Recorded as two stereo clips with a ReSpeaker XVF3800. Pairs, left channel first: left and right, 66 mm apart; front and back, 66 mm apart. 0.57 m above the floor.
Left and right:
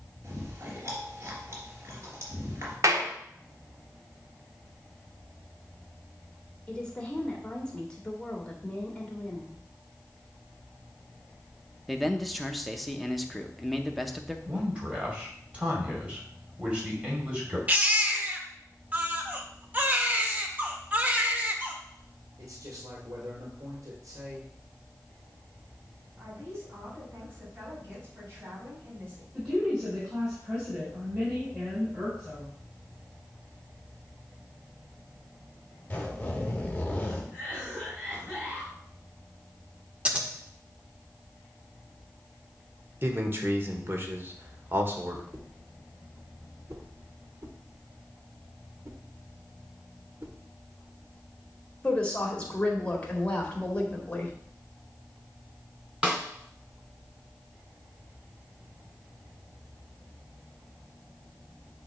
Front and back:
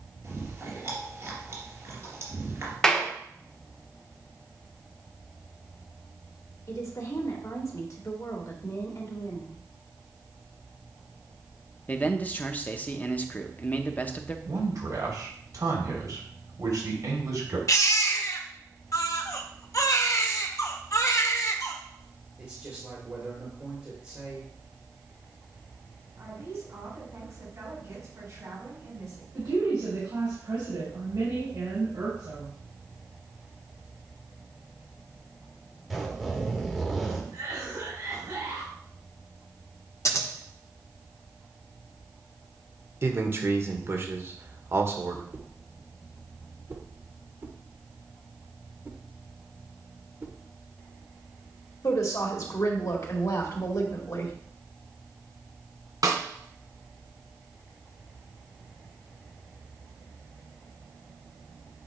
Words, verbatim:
It is the hand that binds me to the world of men and women. They then discharged Stacy and his crew and made the best of their one brass Tanyas, which the English government. It's just like weather and appointed, say. Are these all the thanks the fellow gets for traveling in this? The duties of the class president are many and irksome. Keeping trees and bushes also work. Fuda saw his grim look and laughed malignantly.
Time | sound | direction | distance
0.2 | chewing | 135° right | 2.5 m
2.8 | a clap | 80° right | 1.2 m
6.7 | a woman speaking | 20° left | 2 m
11.9 | a man speaking | 5° left | 0.7 m
14.4 | a man speaking | 160° right | 2.5 m
17.7 | a baby crying | 25° right | 1.0 m
22.4 | a man speaking | 115° right | 2 m
26.2 | a woman speaking | 145° right | 4.5 m
29.3 | a woman speaking | 160° right | 3 m
35.9 | a zipper | 90° left | 1.3 m
37.3 | a cough | 150° right | 3.5 m
40.0 | scissors | 20° right | 1.4 m
43.0 | a man speaking | 135° right | 1.4 m
45.3 | a whoosh | 120° right | 1.2 m
51.8 | a woman speaking | 25° left | 1.9 m
56.0 | a snare drum | 160° right | 2.5 m